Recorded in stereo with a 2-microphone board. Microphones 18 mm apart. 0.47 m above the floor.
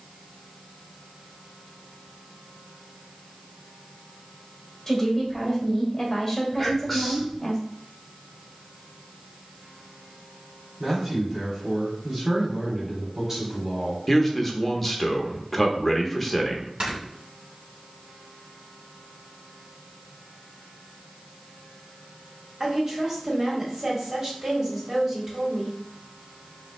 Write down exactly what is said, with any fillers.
Should you be proud of me if I showed presence of mind? Yes. Yes. Matthew, therefore, was very learned in the books of the law. Here's this one stone, cut ready for setting. I could trust a man that said such things as those you told me.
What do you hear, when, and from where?
4.9 s a woman speaking: 25° left (ahead or behind), 2 m
6.6 s whispering: 20° left (ahead or behind), 1.1 m
10.8 s a man speaking: 10° right (ahead or behind), 1.4 m
14.1 s a man speaking: 15° left (ahead or behind), 0.8 m
16.8 s snoring: 45° right (ahead or behind), 1.7 m
22.6 s a woman speaking: 20° right (ahead or behind), 1.4 m